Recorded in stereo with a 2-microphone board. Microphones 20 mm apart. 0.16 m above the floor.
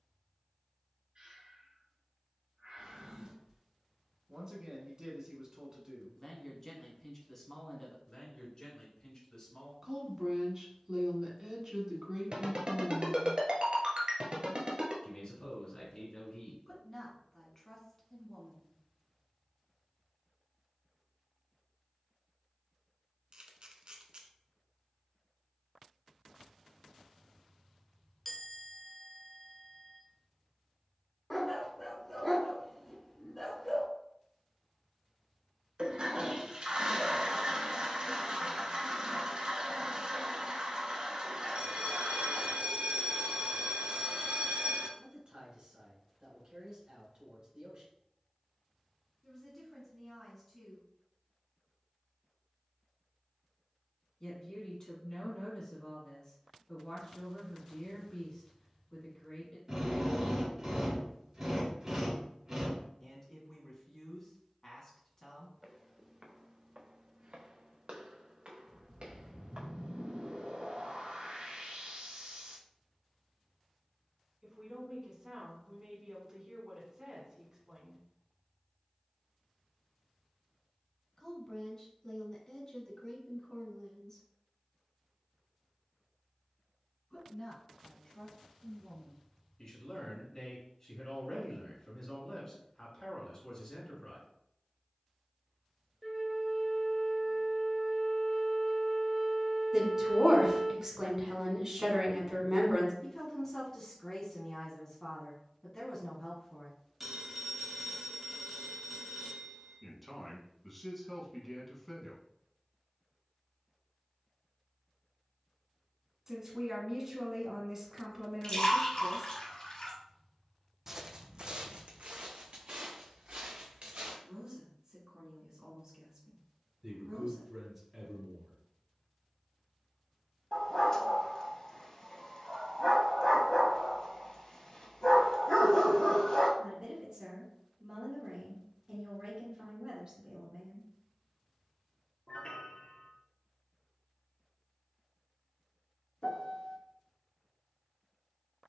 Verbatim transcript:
Once again, he did as he was told to do. Lanyard gently pinched the small end of the... Lanyard gently pinched the small... olive branch lay on the edge of the grate before me. You may suppose I paid no heed. Put not thy trust in woman. Tide decide that will carry us out towards the ocean. There was a difference in the eyes, too. Yet Beauty took no notice of all this, but watched over her dear beast with a great... And if we refuse? Asked Tom. If we don't make a sound, we may be able to hear what it says, he explained. Cold Branch lay on the edge of the grape and cornlands. Put not thy trust in woman. He should learn, nay, she had already learned from his own lips, how perilous was his enterprise. The dwarf! Exclaimed Helen, shuddering at the remembrance. He felt himself disgraced in the eyes of his father, but there was no help for it. In time, the Cid's health began to fail. Since we are mutually on this complimentary discourse... Rosa, said Cornelius, almost gasping. They were Rosa. Good friends evermore. Not a bit of it, sir. Mull in the rain, and you'll rake in fine weather, said the old man.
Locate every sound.
1.1 s breathing: 45° right (ahead or behind), 1.9 m
2.8 s a drawer: 45° right (ahead or behind), 0.8 m
4.3 s a man speaking: 35° right (ahead or behind), 1.3 m
6.2 s a man speaking: 15° left (ahead or behind), 1.1 m
8.1 s a man speaking: 40° left (ahead or behind), 1.9 m
9.8 s a woman speaking: 30° right (ahead or behind), 1.3 m
12.3 s a ringtone: 50° right (ahead or behind), 1.2 m
15.0 s a man speaking: 45° left (ahead or behind), 1.8 m
16.7 s a woman speaking: 15° left (ahead or behind), 1.3 m
23.3 s a camera shutter: 45° right (ahead or behind), 0.7 m
28.2 s a chime: 10° left (ahead or behind), 0.9 m
31.3 s a dog barking: 5° left (ahead or behind), 0.9 m
35.8 s a toilet flushing: 50° right (ahead or behind), 0.9 m
41.5 s a bell: 60° right (ahead or behind), 0.6 m
45.0 s a man speaking: 45° right (ahead or behind), 1.8 m
49.2 s a woman speaking: 5° left (ahead or behind), 1.8 m
54.2 s a woman speaking: 30° left (ahead or behind), 1.7 m
59.7 s a drill: 25° right (ahead or behind), 1.9 m
63.0 s a man speaking: 20° left (ahead or behind), 1.4 m
65.6 s footsteps: 10° right (ahead or behind), 0.8 m; by 69.7 s 55° right (ahead or behind), 1.6 m
68.7 s a whoosh: 75° right (ahead or behind), 1.0 m
74.4 s a woman speaking: 25° right (ahead or behind), 1.3 m
81.2 s a woman speaking: 30° left (ahead or behind), 1.4 m
87.1 s a woman speaking: 35° left (ahead or behind), 1.2 m
89.6 s a man speaking: 30° left (ahead or behind), 2 m
96.0 s a flute: 5° left (ahead or behind), 0.8 m
99.7 s a woman speaking: 25° right (ahead or behind), 1.3 m
103.0 s a woman speaking: 20° left (ahead or behind), 1.1 m
107.0 s a phone ringing: 10° right (ahead or behind), 1.2 m
109.8 s a man speaking: 5° left (ahead or behind), 1.1 m
116.3 s a woman speaking: 15° right (ahead or behind), 1.4 m
118.4 s a splash: 40° left (ahead or behind), 1.6 m
120.9 s footsteps: 20° right (ahead or behind), 0.6 m; by 124.1 s 75° right (ahead or behind), 1.7 m
124.2 s a woman speaking: 35° right (ahead or behind), 2.0 m
126.8 s a man speaking: 10° right (ahead or behind), 1.7 m
130.5 s a dog barking: 35° left (ahead or behind), 1.5 m
136.6 s a woman speaking: 30° right (ahead or behind), 1.8 m
142.3 s a piano: 50° left (ahead or behind), 0.8 m
146.2 s a piano: 55° left (ahead or behind), 0.7 m